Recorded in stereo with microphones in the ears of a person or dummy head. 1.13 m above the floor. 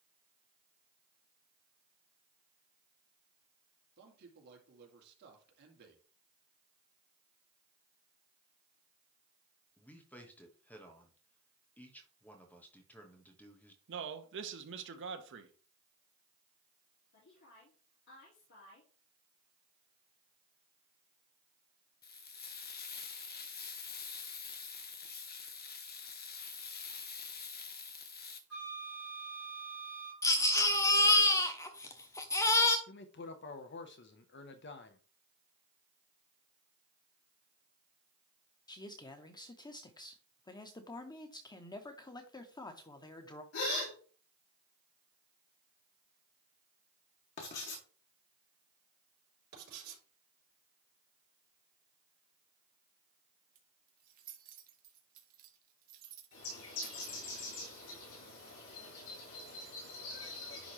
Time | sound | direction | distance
4.0 | a man speaking | 60° right (ahead or behind) | 2.5 m
9.8 | a man speaking | 10° left (ahead or behind) | 1.3 m
13.9 | a man speaking | 60° right (ahead or behind) | 0.8 m
17.1 | a woman speaking | 70° left (ahead or behind) | 2.5 m
22.0 | frying | 40° left (ahead or behind) | 0.7 m
28.5 | a flute | 85° left | 4 m
30.2 | a baby crying | 20° left (ahead or behind) | 1.1 m
32.9 | a man speaking | 45° left (ahead or behind) | 0.8 m
38.7 | a man speaking | 15° left (ahead or behind) | 0.9 m
43.5 | a gasp | 75° left (ahead or behind) | 4.5 m
47.4 | writing | 50° left (ahead or behind) | 1.8 m
49.5 | writing | 55° right (ahead or behind) | 4 m
53.5 | keys jangling | 50° right (ahead or behind) | 1.8 m
56.3 | a bird | 70° left (ahead or behind) | 5 m